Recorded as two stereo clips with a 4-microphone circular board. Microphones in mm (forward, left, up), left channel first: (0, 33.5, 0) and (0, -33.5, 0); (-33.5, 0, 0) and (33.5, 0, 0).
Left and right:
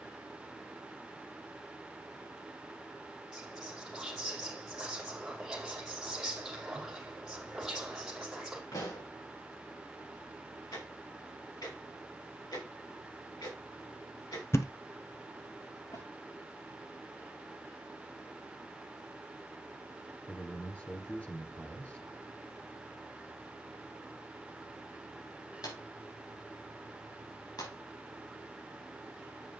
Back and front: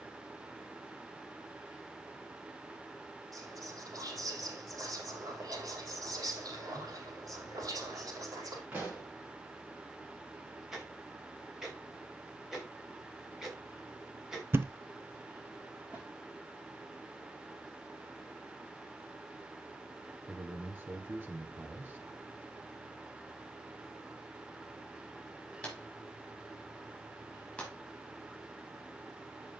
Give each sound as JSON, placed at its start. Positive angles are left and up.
{"t": 3.3, "sound": "whispering", "azimuth_deg": -10, "distance_m": 3.5}
{"t": 8.7, "sound": "a pop", "azimuth_deg": 65, "distance_m": 4.5}
{"t": 10.7, "sound": "ticking", "azimuth_deg": 85, "distance_m": 3.0}
{"t": 14.5, "sound": "a thud", "azimuth_deg": 45, "distance_m": 0.6}
{"t": 15.9, "sound": "a splash", "azimuth_deg": 70, "distance_m": 6.0}
{"t": 20.3, "sound": "a man speaking", "azimuth_deg": 35, "distance_m": 2.0}
{"t": 25.6, "sound": "a drawer", "azimuth_deg": 105, "distance_m": 5.0}